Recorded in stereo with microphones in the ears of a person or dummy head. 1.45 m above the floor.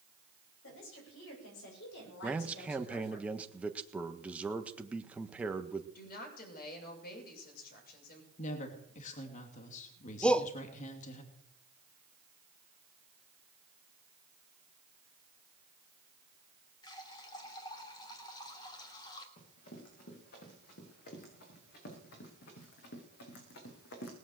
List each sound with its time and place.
0.6 s a woman speaking: 65° left (ahead or behind), 8.5 m; by 3.2 s 55° left (ahead or behind), 4.5 m
2.2 s a man speaking: centre (ahead or behind), 1.4 m
6.0 s a woman speaking: 60° left (ahead or behind), 6.5 m
8.4 s a woman speaking: 50° left (ahead or behind), 2.5 m
10.2 s a shout: 10° left (ahead or behind), 1.0 m
16.8 s a running tap: 30° left (ahead or behind), 3 m
19.4 s running footsteps: 45° left (ahead or behind), 6 m; by 24.1 s 60° left (ahead or behind), 4.5 m